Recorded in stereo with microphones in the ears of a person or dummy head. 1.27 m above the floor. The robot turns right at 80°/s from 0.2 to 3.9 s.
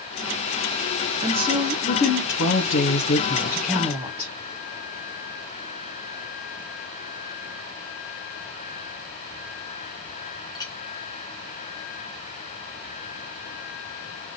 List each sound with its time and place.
1.2 s a woman speaking: 25° right, 1.0 m; by 4.3 s 170° right, 1.0 m
10.6 s a clink: 20° left (ahead or behind), 0.7 m